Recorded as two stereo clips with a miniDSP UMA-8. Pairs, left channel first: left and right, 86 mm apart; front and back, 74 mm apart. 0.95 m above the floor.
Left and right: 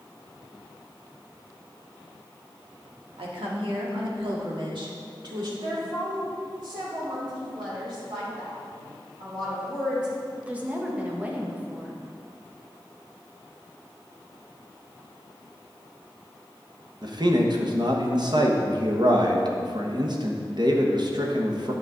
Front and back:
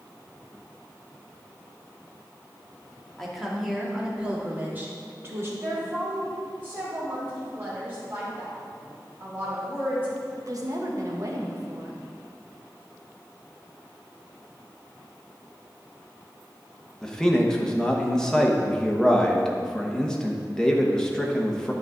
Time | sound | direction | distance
3.2 | a woman speaking | 85° right | 1.7 m
5.6 | a woman speaking | 115° right | 3 m
10.4 | a woman speaking | 160° right | 1.2 m
17.0 | a man speaking | 80° right | 1.0 m